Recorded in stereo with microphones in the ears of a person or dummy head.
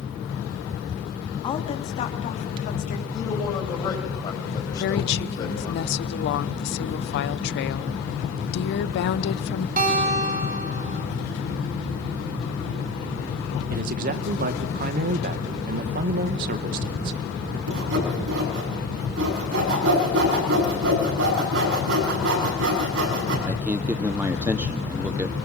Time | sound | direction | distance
1.4 | a woman speaking | 30° left (ahead or behind) | 2 m
3.1 | a man speaking | 25° left (ahead or behind) | 7 m
4.8 | a woman speaking | 70° left (ahead or behind) | 1.0 m
9.8 | a guitar | 55° right (ahead or behind) | 3 m
13.7 | a man speaking | 55° right (ahead or behind) | 1.0 m
17.7 | sawing | 75° right (ahead or behind) | 5.5 m
23.5 | a man speaking | 15° right (ahead or behind) | 0.6 m